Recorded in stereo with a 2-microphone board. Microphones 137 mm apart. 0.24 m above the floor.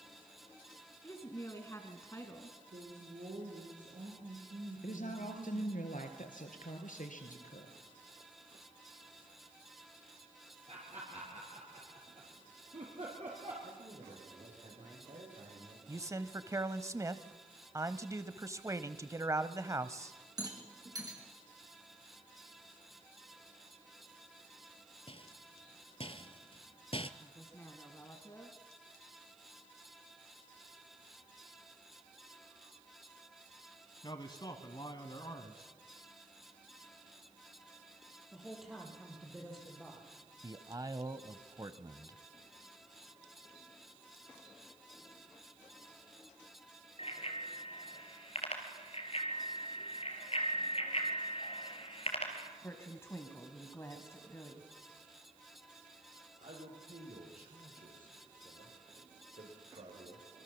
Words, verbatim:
He doesn't merely have an title. It is not often in real life that such conversations occur. You send for Carolyn Smith. I'm to do the persuading to get her out of the house. Is this man a relative? Now they stop and lie on their arms. The whole town comes to bid us goodbye. The Isle of Portland. Bertram twinkled and glanced at Billy. I will pay your charges, said the traveler.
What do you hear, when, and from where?
1.0 s a woman speaking: 20° left (ahead or behind), 2 m
2.7 s a woman speaking: 70° right (ahead or behind), 5.5 m
4.8 s a woman speaking: 75° left (ahead or behind), 3.5 m
10.7 s laughter: 55° right (ahead or behind), 4 m
13.6 s a man speaking: 60° right (ahead or behind), 8 m
15.9 s a man speaking: 25° right (ahead or behind), 0.9 m
20.4 s a rattle: 30° right (ahead or behind), 3.5 m
25.1 s a rattle: 45° left (ahead or behind), 0.8 m
27.2 s a woman speaking: 20° left (ahead or behind), 1.9 m
34.0 s a man speaking: 35° left (ahead or behind), 1.6 m
38.3 s a man speaking: centre (ahead or behind), 6.5 m
40.4 s a man speaking: 30° right (ahead or behind), 1.0 m
47.0 s a bicycle bell: 45° left (ahead or behind), 3.5 m
52.6 s a woman speaking: 20° left (ahead or behind), 2 m
56.4 s a man speaking: 80° right, 7 m